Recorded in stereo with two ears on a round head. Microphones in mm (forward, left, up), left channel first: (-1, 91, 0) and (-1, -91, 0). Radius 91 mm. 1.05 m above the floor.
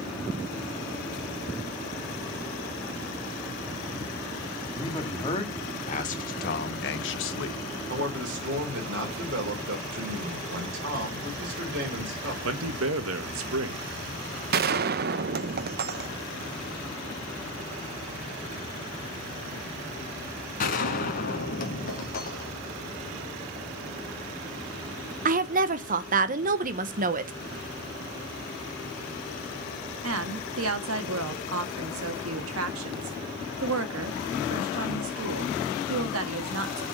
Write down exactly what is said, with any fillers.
Anybody hurt? Asked Tom anxiously. However, the storm had not developed up to noon when Tom, with Mister Damon's help, plenty bear there in spring. I have never thought that, and nobody must know it. And the outside world offering so few attractions. The worker, the restaurant, the school, feel that he is not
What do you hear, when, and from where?
4.8 s a man speaking: 25° left (ahead or behind), 2.5 m; by 7.6 s 75° left (ahead or behind), 1.1 m
7.9 s a man speaking: 60° right (ahead or behind), 3.5 m
12.4 s a man speaking: 75° right (ahead or behind), 1.2 m
14.5 s a gunshot: 50° right (ahead or behind), 0.6 m
20.6 s a gunshot: 45° left (ahead or behind), 1.6 m
25.2 s a woman speaking: 40° right (ahead or behind), 0.8 m
30.0 s a woman speaking: 75° right (ahead or behind), 1.4 m